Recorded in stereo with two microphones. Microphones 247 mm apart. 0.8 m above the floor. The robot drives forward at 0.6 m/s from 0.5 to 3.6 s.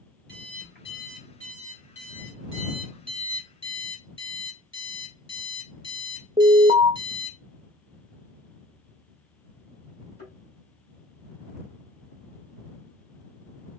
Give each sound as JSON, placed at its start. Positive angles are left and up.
{"t": 0.3, "sound": "an alarm clock", "side_deg": 40, "distance_m": 2.5}
{"t": 6.4, "sound": "an alarm", "side_deg": -20, "distance_m": 0.7}
{"t": 10.2, "sound": "a thud", "side_deg": 60, "distance_m": 2.5}